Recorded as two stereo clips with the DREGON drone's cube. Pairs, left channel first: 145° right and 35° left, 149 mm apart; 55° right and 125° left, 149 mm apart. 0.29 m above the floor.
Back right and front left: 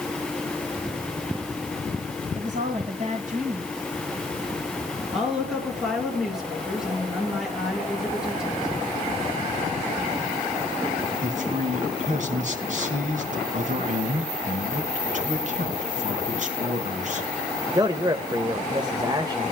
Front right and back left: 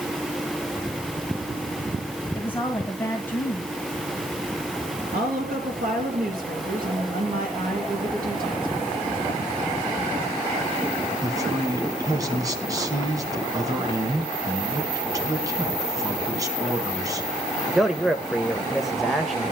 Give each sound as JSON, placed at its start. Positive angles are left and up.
{"t": 2.4, "sound": "a woman speaking", "azimuth_deg": 20, "distance_m": 2.5}
{"t": 5.1, "sound": "a woman speaking", "azimuth_deg": 120, "distance_m": 6.5}
{"t": 11.2, "sound": "a man speaking", "azimuth_deg": 60, "distance_m": 3.0}
{"t": 17.7, "sound": "a man speaking", "azimuth_deg": 35, "distance_m": 1.2}